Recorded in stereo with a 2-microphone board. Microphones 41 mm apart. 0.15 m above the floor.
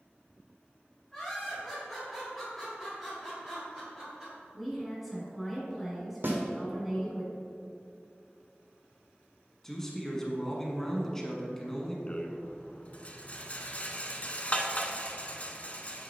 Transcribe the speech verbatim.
We had some quiet plays where we alternated with two spheres revolving around each other can only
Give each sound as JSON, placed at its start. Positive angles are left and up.
{"t": 1.1, "sound": "laughter", "side_deg": 10, "distance_m": 1.8}
{"t": 4.5, "sound": "a woman speaking", "side_deg": -5, "distance_m": 1.6}
{"t": 6.2, "sound": "a snare drum", "side_deg": -60, "distance_m": 1.2}
{"t": 9.6, "sound": "a man speaking", "side_deg": 10, "distance_m": 1.1}
{"t": 12.1, "sound": "a rattle", "side_deg": 35, "distance_m": 0.6}